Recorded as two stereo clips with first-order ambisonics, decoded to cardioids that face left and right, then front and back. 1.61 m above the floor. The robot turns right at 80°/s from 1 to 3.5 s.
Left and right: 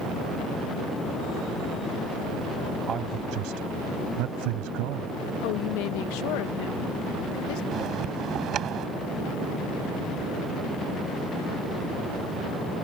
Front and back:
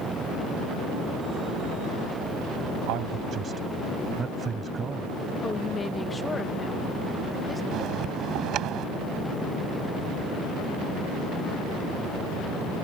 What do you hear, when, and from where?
2.9 s a man speaking: 160° right; by 5.2 s 110° right
5.4 s a woman speaking: 80° left
7.7 s a bell: 140° right